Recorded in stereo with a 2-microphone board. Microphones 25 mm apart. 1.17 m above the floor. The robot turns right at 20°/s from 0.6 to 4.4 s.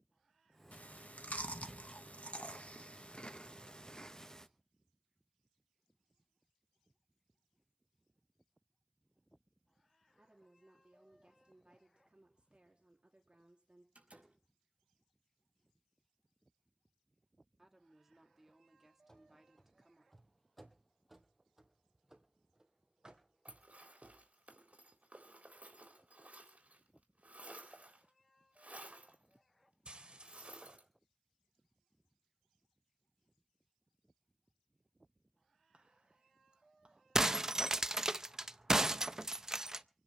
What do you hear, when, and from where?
0.7 s chewing: 80° left, 1.1 m; by 4.5 s 25° left (ahead or behind), 1.1 m
10.2 s a woman speaking: 50° right (ahead or behind), 2.5 m
13.9 s a door slam: 65° right (ahead or behind), 5 m
17.6 s a woman speaking: 10° right (ahead or behind), 2 m
19.1 s running footsteps: 20° left (ahead or behind), 2.5 m; by 24.3 s 45° right (ahead or behind), 3 m
23.4 s dishes clattering: 80° right, 3.5 m
29.9 s frying: 45° right (ahead or behind), 2.5 m
35.7 s whispering: 50° right (ahead or behind), 1.6 m
37.1 s breaking glass: 20° right (ahead or behind), 0.5 m